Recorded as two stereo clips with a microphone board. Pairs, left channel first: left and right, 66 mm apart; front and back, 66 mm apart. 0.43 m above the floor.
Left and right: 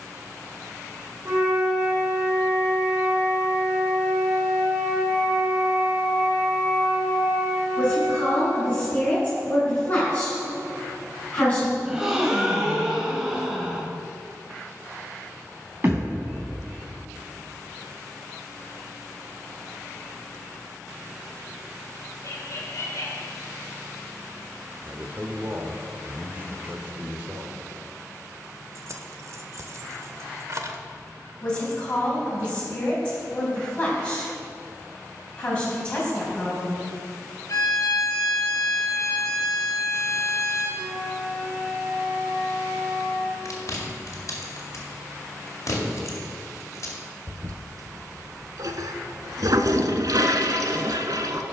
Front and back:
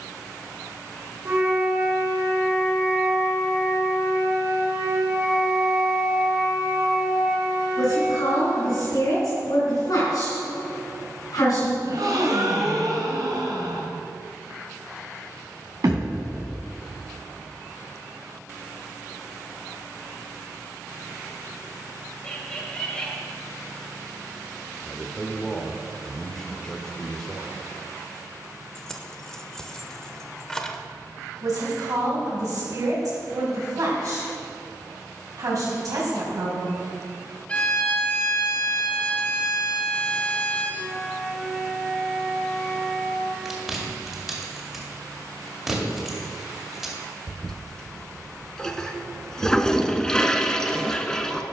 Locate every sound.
1.2 s a flute: 135° right, 1.8 m
7.8 s a woman speaking: 25° left, 3.5 m
11.8 s a gasp: 170° right, 1.6 m
15.8 s a thud: 145° right, 4 m
22.2 s laughter: 75° left, 2 m
24.8 s a man speaking: 75° right, 1.0 m
28.8 s keys jangling: 80° right, 0.8 m
31.4 s a woman speaking: 160° left, 3.5 m
37.5 s a violin: 70° left, 1.4 m
40.8 s a flute: 100° right, 0.9 m
43.5 s chewing: 100° left, 2 m
47.3 s a toilet flushing: 80° right, 0.7 m